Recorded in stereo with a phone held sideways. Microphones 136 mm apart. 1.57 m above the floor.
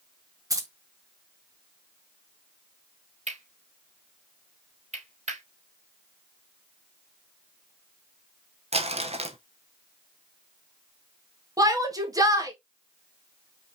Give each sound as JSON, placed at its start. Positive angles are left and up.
{"t": 0.5, "sound": "keys jangling", "side_deg": -25, "distance_m": 0.9}
{"t": 3.3, "sound": "cutlery clinking", "side_deg": -60, "distance_m": 3.0}
{"t": 8.7, "sound": "crumpling", "side_deg": -50, "distance_m": 0.7}
{"t": 11.6, "sound": "a shout", "side_deg": -25, "distance_m": 1.4}